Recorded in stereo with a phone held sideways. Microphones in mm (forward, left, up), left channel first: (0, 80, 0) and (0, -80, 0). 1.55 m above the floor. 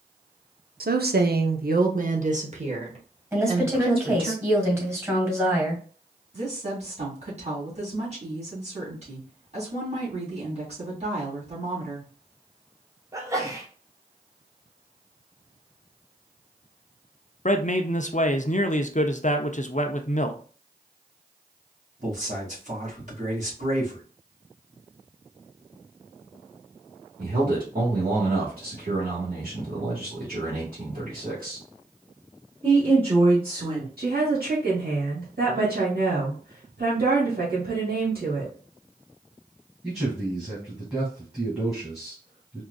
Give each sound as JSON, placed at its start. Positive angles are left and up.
{"t": 0.8, "sound": "a woman speaking", "side_deg": -70, "distance_m": 0.6}
{"t": 3.3, "sound": "a woman speaking", "side_deg": -15, "distance_m": 1.7}
{"t": 6.3, "sound": "a woman speaking", "side_deg": -45, "distance_m": 2.5}
{"t": 13.1, "sound": "a sneeze", "side_deg": -20, "distance_m": 1.1}
{"t": 17.4, "sound": "a man speaking", "side_deg": 50, "distance_m": 0.5}
{"t": 22.0, "sound": "a man speaking", "side_deg": -50, "distance_m": 2.5}
{"t": 27.2, "sound": "a man speaking", "side_deg": -60, "distance_m": 1.6}
{"t": 32.6, "sound": "a woman speaking", "side_deg": -35, "distance_m": 1.5}
{"t": 34.0, "sound": "a woman speaking", "side_deg": -70, "distance_m": 2.0}
{"t": 39.8, "sound": "a man speaking", "side_deg": -15, "distance_m": 1.9}